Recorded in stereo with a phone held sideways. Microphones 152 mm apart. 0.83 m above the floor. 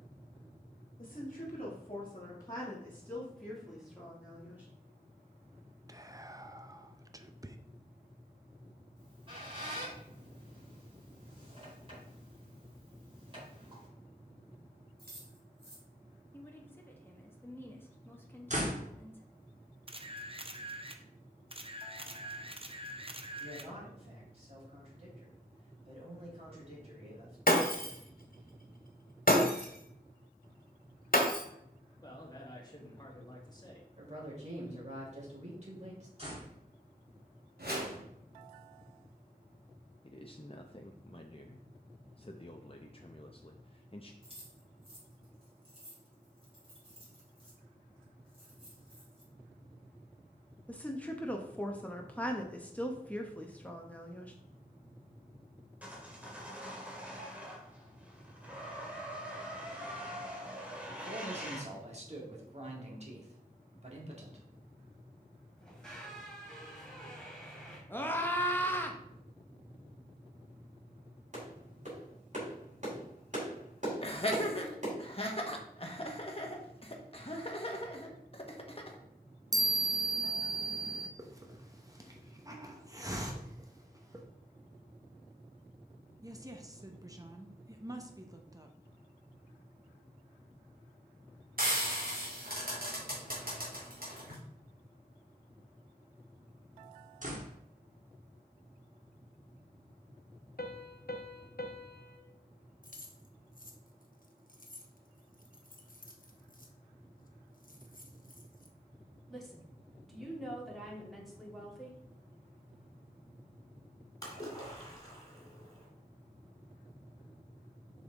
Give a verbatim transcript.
The centripetal force on our planet is still fearfully strong, Alyosha. Dare to be. You would exhibit him as the meanest, most contemptible insect. They are not, in fact, self-contradictory, but only contradictory of. Well, that I shouldn't hardly like to say. Her brother James arrived just a week too late. It is nothing, my dear, said the old lady tremulously, and she. The centripetal force on our planet is still fearfully strong, Alyosha. Before this insult, I stood with grinding teeth, but impotent. Ah! Yes, yes, said Brajan. It must be looked up. Listen, do you know that I'm immensely wealthy?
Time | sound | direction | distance
1.0 | a woman speaking | 50° left (ahead or behind) | 1.8 m
5.9 | whispering | 20° right (ahead or behind) | 0.5 m
9.0 | a squeak | 35° right (ahead or behind) | 4.5 m
15.0 | keys jangling | 80° right | 3.5 m
16.3 | a woman speaking | 15° left (ahead or behind) | 1.2 m
18.5 | a door slam | 45° right (ahead or behind) | 1.5 m
19.9 | a camera shutter | 35° right (ahead or behind) | 0.6 m
23.4 | a man speaking | 40° right (ahead or behind) | 4 m
27.5 | breaking glass | 60° left (ahead or behind) | 1.5 m
32.0 | a man speaking | 25° left (ahead or behind) | 1.8 m
34.0 | a man speaking | 45° right (ahead or behind) | 3.5 m
36.2 | a door slam | 40° right (ahead or behind) | 4.5 m
37.6 | a whoosh | 80° right | 2.5 m
40.0 | a man speaking | 35° left (ahead or behind) | 0.6 m
44.2 | keys jangling | 35° right (ahead or behind) | 4.5 m
50.7 | a woman speaking | 10° left (ahead or behind) | 0.8 m
55.8 | sawing | 10° right (ahead or behind) | 1.7 m
60.9 | a man speaking | 45° right (ahead or behind) | 2 m
65.6 | a squeak | 5° left (ahead or behind) | 2 m
67.9 | a scream | 15° left (ahead or behind) | 1.0 m
71.3 | a clap | 50° right (ahead or behind) | 4.5 m
74.0 | laughter | 35° left (ahead or behind) | 1.1 m
79.5 | a chime | 25° right (ahead or behind) | 0.8 m
81.2 | a hiss | 20° right (ahead or behind) | 1.0 m
86.2 | a woman speaking | 20° right (ahead or behind) | 0.8 m
91.6 | frying | 65° right (ahead or behind) | 2.5 m
97.2 | a door slam | 50° right (ahead or behind) | 1.4 m
100.6 | a piano | 70° left (ahead or behind) | 0.8 m
102.8 | keys jangling | 60° left (ahead or behind) | 0.9 m
109.3 | a woman speaking | centre (ahead or behind) | 2.5 m
114.2 | a splash | 25° left (ahead or behind) | 2.5 m